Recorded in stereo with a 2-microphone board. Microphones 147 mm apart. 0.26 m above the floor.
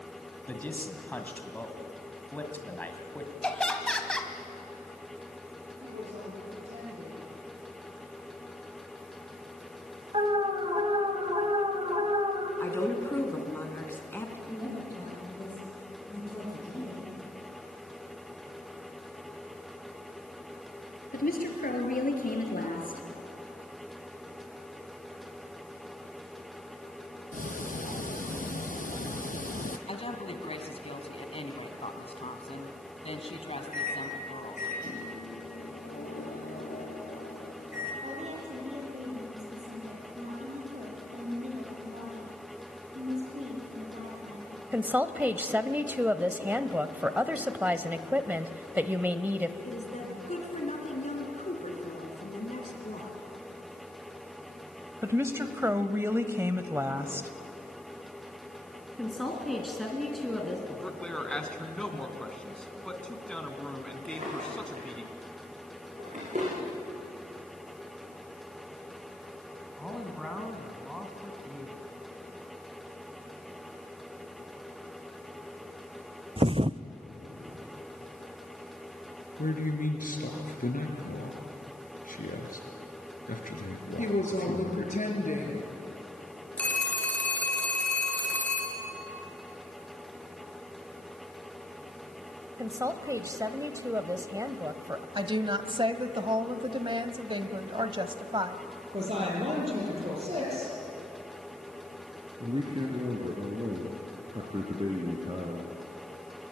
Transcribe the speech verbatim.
The Disc hunched low, flipped the knife quickly. I don't approve of monarchs at But Mister Crow really came at last. I don't believe Grace is guilty at any rate, thought Miss Thompson. Then she trusts this simple girl. Consult page seventy-two of this handbook for other supplies and equipment that you may need if But Mister Crow really came at last. Consult page seventy-two of this. The bricklayer asked her no more questions, but took down a broom and gave her such a beating. Holly Brown had lost her key. Where do you mean stop the nightclub? She asked. After they he was only pretending. Consult page seventy-two of this handbook for... I do not say that the whole of the demands of England are justified. Was I one, two, control six? We can't remember, I know, after today's time.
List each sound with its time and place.
0.5 s a man speaking: 10° left (ahead or behind), 2 m
3.4 s laughter: 5° left (ahead or behind), 1.7 m
5.8 s a woman speaking: 50° right (ahead or behind), 10 m
10.1 s an alarm: 40° right (ahead or behind), 1.6 m
12.6 s a woman speaking: 15° left (ahead or behind), 3 m
14.5 s a woman speaking: 10° left (ahead or behind), 8.5 m
21.1 s a woman speaking: 75° left (ahead or behind), 4 m
27.3 s ticking: 70° left (ahead or behind), 1.5 m
29.9 s a woman speaking: 45° left (ahead or behind), 2.5 m
33.7 s a microwave: 75° left (ahead or behind), 5 m
38.0 s a woman speaking: 50° right (ahead or behind), 8 m
44.7 s a woman speaking: 10° right (ahead or behind), 0.9 m
49.6 s a woman speaking: 55° left (ahead or behind), 4 m
55.0 s a woman speaking: 15° right (ahead or behind), 1.0 m
59.0 s a woman speaking: centre (ahead or behind), 3 m
60.7 s a man speaking: 5° left (ahead or behind), 2.5 m
64.0 s a drawer: 60° right (ahead or behind), 9 m
69.8 s a man speaking: 5° right (ahead or behind), 2 m
76.4 s a thud: 45° right (ahead or behind), 0.7 m
79.4 s a man speaking: 75° left (ahead or behind), 3.5 m
84.0 s a woman speaking: 60° left (ahead or behind), 5 m
86.6 s a phone ringing: 10° left (ahead or behind), 3 m
92.6 s a woman speaking: 20° right (ahead or behind), 1.1 m
95.2 s a woman speaking: 35° right (ahead or behind), 1.2 m
98.9 s a woman speaking: 45° right (ahead or behind), 7 m
102.4 s a man speaking: 30° right (ahead or behind), 3 m